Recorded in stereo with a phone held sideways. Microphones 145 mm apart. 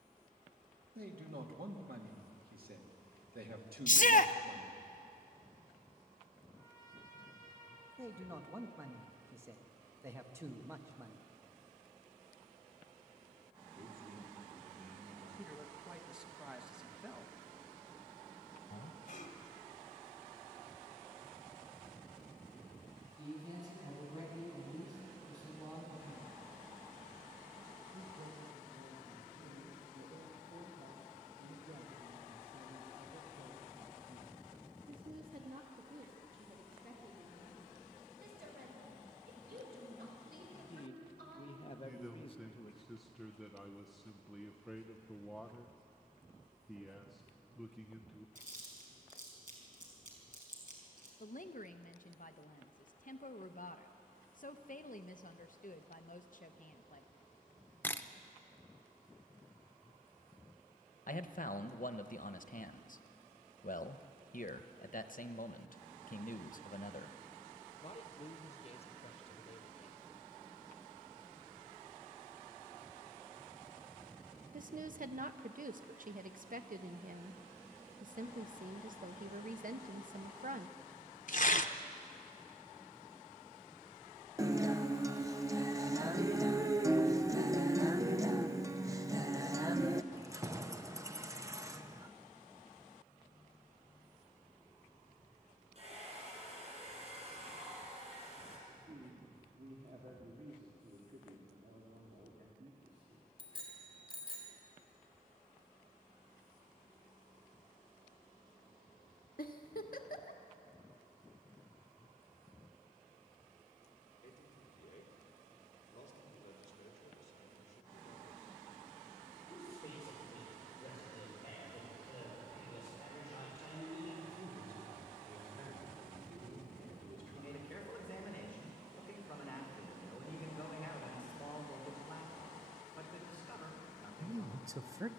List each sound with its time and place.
0.9 s a man speaking: 85° right, 2 m
3.9 s a shout: 60° left (ahead or behind), 0.7 m
6.5 s a trumpet: 25° left (ahead or behind), 5.5 m
8.0 s a man speaking: 15° right (ahead or behind), 1.3 m
13.7 s a man speaking: 70° right (ahead or behind), 3 m
15.4 s a man speaking: 5° right (ahead or behind), 1.2 m
18.7 s breathing: 60° left (ahead or behind), 1.8 m
23.2 s a man speaking: 25° right (ahead or behind), 7.5 m
27.9 s a man speaking: 70° right (ahead or behind), 2 m
34.9 s a woman speaking: 65° right (ahead or behind), 2 m
38.2 s a woman speaking: 85° right, 5.5 m
40.5 s a man speaking: 35° left (ahead or behind), 1.2 m
41.8 s a man speaking: centre (ahead or behind), 0.9 m
48.4 s chewing: 60° right (ahead or behind), 4.5 m
51.2 s a woman speaking: 60° left (ahead or behind), 0.7 m
57.8 s a camera shutter: 15° left (ahead or behind), 0.7 m
61.1 s a man speaking: 65° left (ahead or behind), 0.9 m
67.8 s a man speaking: 45° left (ahead or behind), 0.9 m
74.5 s a woman speaking: 65° right (ahead or behind), 0.9 m
81.3 s tearing paper: 60° left (ahead or behind), 0.7 m
84.4 s a guitar: 20° right (ahead or behind), 0.7 m
90.1 s keys jangling: 20° right (ahead or behind), 0.7 m
95.8 s a hair dryer: 45° right (ahead or behind), 6.5 m
98.7 s a man speaking: 60° right (ahead or behind), 2.5 m
103.4 s a bicycle bell: 35° right (ahead or behind), 2.5 m
109.4 s a giggle: 70° left (ahead or behind), 1.3 m
114.2 s a man speaking: 50° left (ahead or behind), 3 m
119.5 s a man speaking: 25° left (ahead or behind), 4.5 m
124.2 s a man speaking: 75° right (ahead or behind), 5 m
127.3 s a man speaking: 10° left (ahead or behind), 3 m
134.2 s a man speaking: 20° right (ahead or behind), 0.6 m